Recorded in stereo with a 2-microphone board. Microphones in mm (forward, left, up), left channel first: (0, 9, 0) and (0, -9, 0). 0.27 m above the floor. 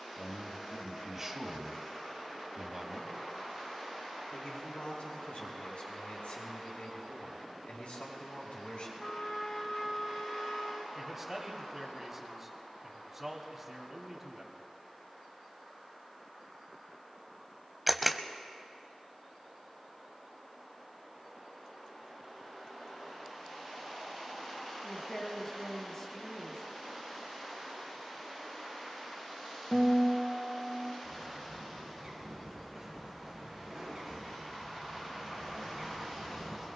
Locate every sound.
0.2 s a man speaking: 20° right (ahead or behind), 1.9 m
4.3 s a man speaking: 70° left (ahead or behind), 5 m
9.0 s a trumpet: 65° left (ahead or behind), 2.0 m
10.9 s a man speaking: 15° right (ahead or behind), 2.5 m
17.9 s a camera shutter: 5° right (ahead or behind), 0.7 m
24.8 s a woman speaking: 25° left (ahead or behind), 2.5 m
29.7 s a guitar: 10° left (ahead or behind), 2.5 m
31.0 s a bird: 15° right (ahead or behind), 4 m